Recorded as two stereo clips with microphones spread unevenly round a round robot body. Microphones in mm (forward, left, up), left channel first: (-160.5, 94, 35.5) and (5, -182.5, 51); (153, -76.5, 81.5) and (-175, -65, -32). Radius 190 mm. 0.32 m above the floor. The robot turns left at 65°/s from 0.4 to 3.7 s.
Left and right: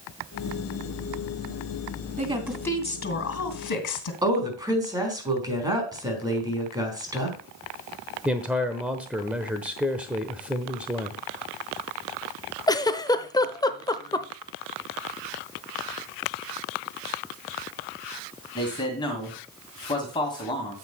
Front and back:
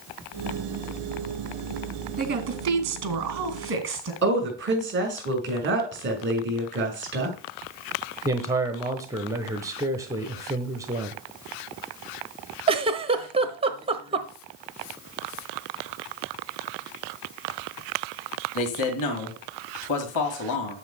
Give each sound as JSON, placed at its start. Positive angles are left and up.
{"t": 2.2, "sound": "a woman speaking", "azimuth_deg": -125, "distance_m": 2.5}
{"t": 4.2, "sound": "a woman speaking", "azimuth_deg": -135, "distance_m": 4.0}
{"t": 8.2, "sound": "a man speaking", "azimuth_deg": -145, "distance_m": 1.1}
{"t": 12.7, "sound": "a giggle", "azimuth_deg": -175, "distance_m": 0.9}
{"t": 18.6, "sound": "a man speaking", "azimuth_deg": 45, "distance_m": 2.0}